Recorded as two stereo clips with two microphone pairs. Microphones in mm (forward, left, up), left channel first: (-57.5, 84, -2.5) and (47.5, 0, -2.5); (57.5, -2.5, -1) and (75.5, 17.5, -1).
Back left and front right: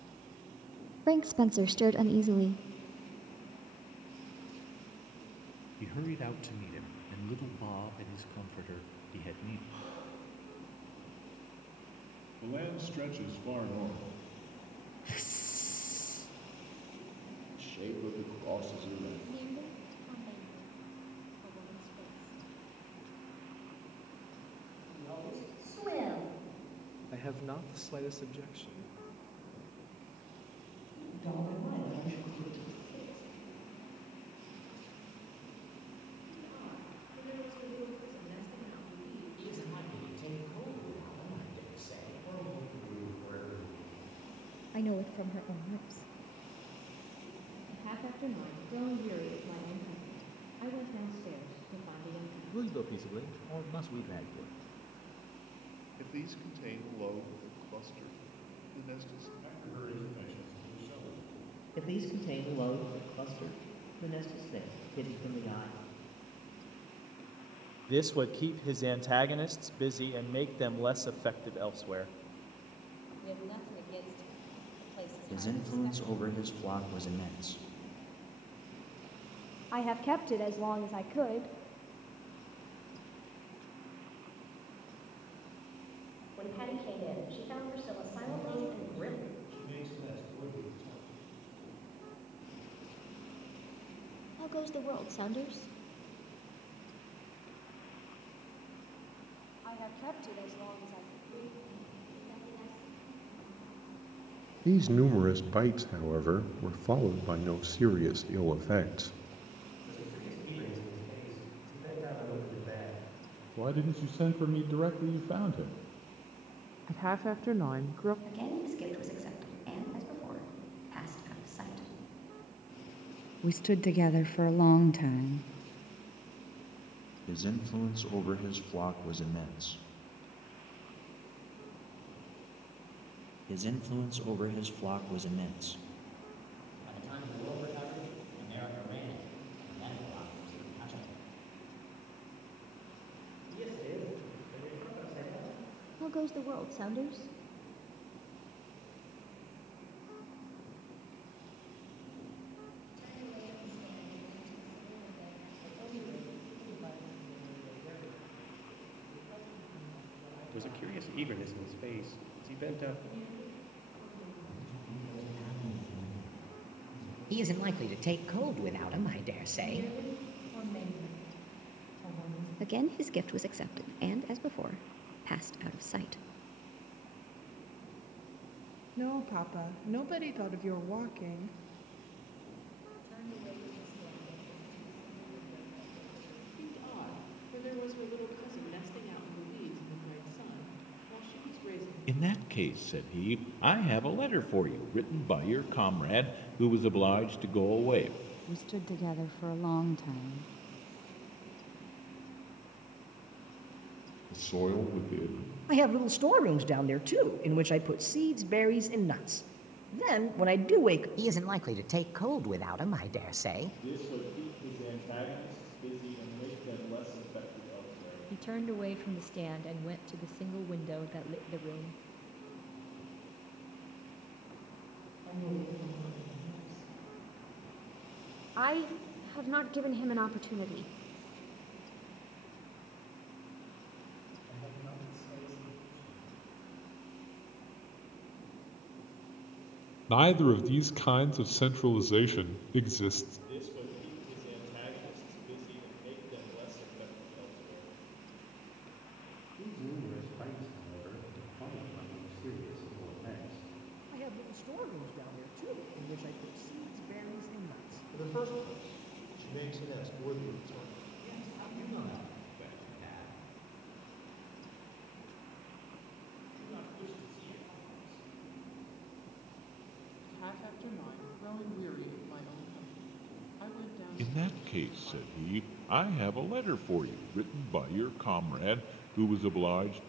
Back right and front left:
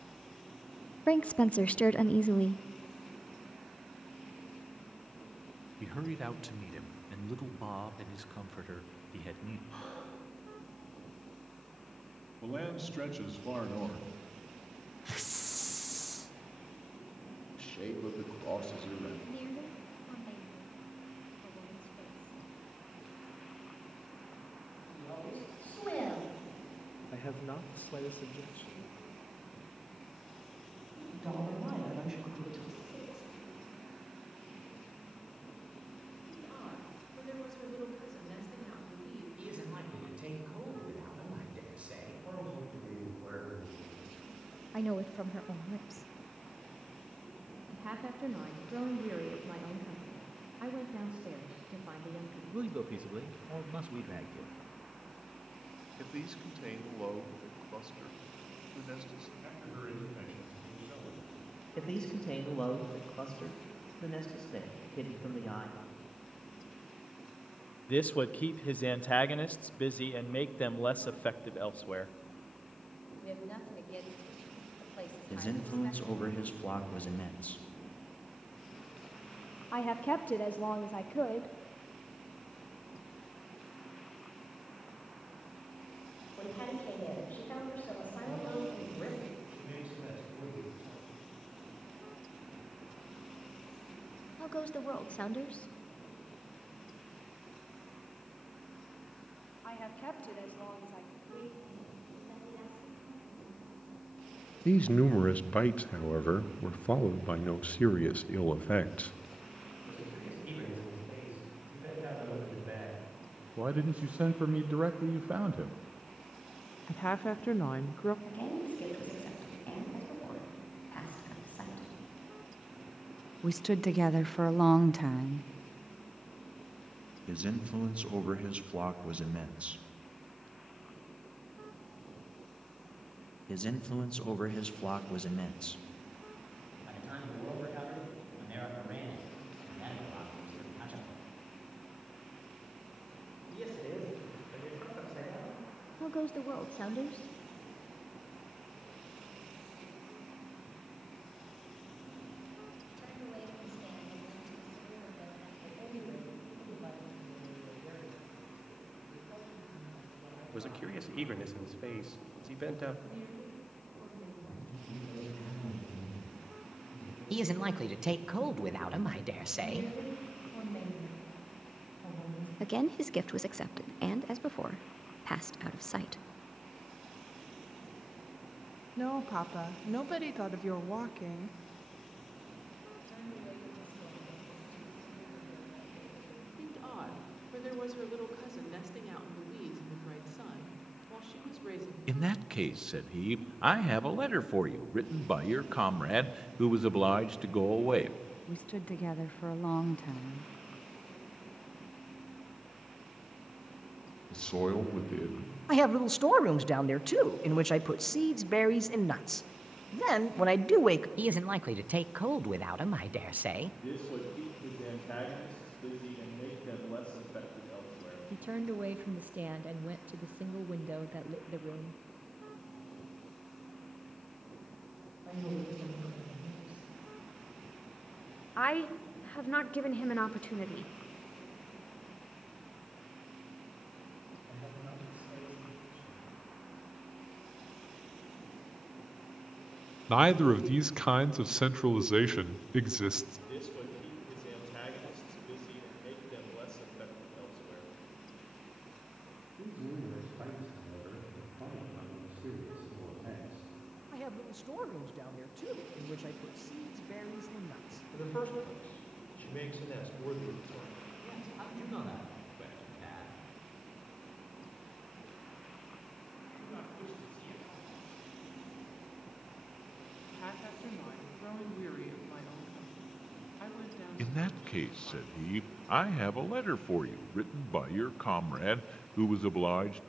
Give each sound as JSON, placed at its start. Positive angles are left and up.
{"t": 1.1, "sound": "a woman speaking", "azimuth_deg": -95, "distance_m": 0.6}
{"t": 5.8, "sound": "a man speaking", "azimuth_deg": 130, "distance_m": 1.4}
{"t": 9.7, "sound": "breathing", "azimuth_deg": -65, "distance_m": 8.5}
{"t": 12.4, "sound": "a man speaking", "azimuth_deg": -45, "distance_m": 4.0}
{"t": 15.1, "sound": "a hiss", "azimuth_deg": 130, "distance_m": 1.0}
{"t": 17.5, "sound": "a man speaking", "azimuth_deg": -75, "distance_m": 3.5}
{"t": 19.3, "sound": "a woman speaking", "azimuth_deg": -95, "distance_m": 2.5}
{"t": 24.9, "sound": "a woman speaking", "azimuth_deg": -110, "distance_m": 8.0}
{"t": 27.1, "sound": "a man speaking", "azimuth_deg": -125, "distance_m": 1.6}
{"t": 31.0, "sound": "a woman speaking", "azimuth_deg": 115, "distance_m": 9.5}
{"t": 36.3, "sound": "a woman speaking", "azimuth_deg": -55, "distance_m": 8.5}
{"t": 39.4, "sound": "a man speaking", "azimuth_deg": 90, "distance_m": 6.5}
{"t": 42.2, "sound": "a man speaking", "azimuth_deg": 115, "distance_m": 6.5}
{"t": 44.7, "sound": "a woman speaking", "azimuth_deg": 130, "distance_m": 0.9}
{"t": 47.7, "sound": "a woman speaking", "azimuth_deg": -5, "distance_m": 2.5}
{"t": 52.5, "sound": "a man speaking", "azimuth_deg": 80, "distance_m": 1.3}
{"t": 56.0, "sound": "a man speaking", "azimuth_deg": -15, "distance_m": 2.0}
{"t": 59.4, "sound": "a man speaking", "azimuth_deg": 10, "distance_m": 8.5}
{"t": 61.8, "sound": "a man speaking", "azimuth_deg": 160, "distance_m": 2.5}
{"t": 67.9, "sound": "a man speaking", "azimuth_deg": -100, "distance_m": 0.9}
{"t": 73.2, "sound": "a woman speaking", "azimuth_deg": -170, "distance_m": 3.0}
{"t": 75.3, "sound": "a man speaking", "azimuth_deg": -160, "distance_m": 2.5}
{"t": 79.7, "sound": "a woman speaking", "azimuth_deg": -140, "distance_m": 1.0}
{"t": 86.4, "sound": "a woman speaking", "azimuth_deg": -140, "distance_m": 8.5}
{"t": 88.2, "sound": "a man speaking", "azimuth_deg": 10, "distance_m": 7.5}
{"t": 94.4, "sound": "a woman speaking", "azimuth_deg": -175, "distance_m": 1.4}
{"t": 99.6, "sound": "a woman speaking", "azimuth_deg": -160, "distance_m": 3.0}
{"t": 101.2, "sound": "a woman speaking", "azimuth_deg": 20, "distance_m": 6.0}
{"t": 104.7, "sound": "a man speaking", "azimuth_deg": -100, "distance_m": 0.8}
{"t": 109.8, "sound": "a man speaking", "azimuth_deg": 30, "distance_m": 9.5}
{"t": 113.6, "sound": "a man speaking", "azimuth_deg": 10, "distance_m": 1.2}
{"t": 116.9, "sound": "a woman speaking", "azimuth_deg": -110, "distance_m": 0.6}
{"t": 118.2, "sound": "a woman speaking", "azimuth_deg": -125, "distance_m": 8.0}
{"t": 123.4, "sound": "a woman speaking", "azimuth_deg": 135, "distance_m": 0.5}
{"t": 127.3, "sound": "a man speaking", "azimuth_deg": 85, "distance_m": 1.7}
{"t": 133.5, "sound": "a man speaking", "azimuth_deg": -80, "distance_m": 1.5}
{"t": 136.9, "sound": "a man speaking", "azimuth_deg": 10, "distance_m": 8.5}
{"t": 143.5, "sound": "a man speaking", "azimuth_deg": -60, "distance_m": 5.5}
{"t": 146.0, "sound": "a woman speaking", "azimuth_deg": -100, "distance_m": 1.2}
{"t": 152.9, "sound": "a woman speaking", "azimuth_deg": -35, "distance_m": 8.0}
{"t": 155.6, "sound": "a woman speaking", "azimuth_deg": 25, "distance_m": 9.0}
{"t": 160.5, "sound": "a man speaking", "azimuth_deg": -20, "distance_m": 2.0}
{"t": 163.0, "sound": "a woman speaking", "azimuth_deg": 0, "distance_m": 6.0}
{"t": 164.4, "sound": "a man speaking", "azimuth_deg": -130, "distance_m": 9.5}
{"t": 167.3, "sound": "a man speaking", "azimuth_deg": -25, "distance_m": 1.8}
{"t": 169.6, "sound": "a woman speaking", "azimuth_deg": -140, "distance_m": 6.5}
{"t": 172.6, "sound": "a woman speaking", "azimuth_deg": -60, "distance_m": 0.6}
{"t": 179.0, "sound": "a woman speaking", "azimuth_deg": -45, "distance_m": 1.4}
{"t": 182.9, "sound": "a woman speaking", "azimuth_deg": -115, "distance_m": 7.5}
{"t": 186.6, "sound": "a woman speaking", "azimuth_deg": 120, "distance_m": 4.0}
{"t": 192.1, "sound": "a man speaking", "azimuth_deg": 110, "distance_m": 1.0}
{"t": 198.5, "sound": "a woman speaking", "azimuth_deg": -165, "distance_m": 0.5}
{"t": 204.3, "sound": "a man speaking", "azimuth_deg": 165, "distance_m": 2.5}
{"t": 205.7, "sound": "a man speaking", "azimuth_deg": -55, "distance_m": 0.8}
{"t": 211.2, "sound": "a man speaking", "azimuth_deg": 30, "distance_m": 0.6}
{"t": 213.8, "sound": "a man speaking", "azimuth_deg": 180, "distance_m": 3.0}
{"t": 218.3, "sound": "a woman speaking", "azimuth_deg": 45, "distance_m": 0.9}
{"t": 225.2, "sound": "a woman speaking", "azimuth_deg": 0, "distance_m": 8.5}
{"t": 228.6, "sound": "a woman speaking", "azimuth_deg": -95, "distance_m": 1.1}
{"t": 234.5, "sound": "a man speaking", "azimuth_deg": 70, "distance_m": 8.5}
{"t": 240.1, "sound": "a man speaking", "azimuth_deg": 100, "distance_m": 0.8}
{"t": 243.5, "sound": "a man speaking", "azimuth_deg": -75, "distance_m": 4.5}
{"t": 249.6, "sound": "a man speaking", "azimuth_deg": 55, "distance_m": 4.5}
{"t": 254.1, "sound": "a man speaking", "azimuth_deg": -45, "distance_m": 1.2}
{"t": 258.1, "sound": "a man speaking", "azimuth_deg": -160, "distance_m": 4.5}
{"t": 261.2, "sound": "a man speaking", "azimuth_deg": -20, "distance_m": 6.0}
{"t": 266.5, "sound": "a man speaking", "azimuth_deg": -90, "distance_m": 9.5}
{"t": 270.2, "sound": "a woman speaking", "azimuth_deg": -165, "distance_m": 3.0}
{"t": 274.2, "sound": "a man speaking", "azimuth_deg": -75, "distance_m": 0.7}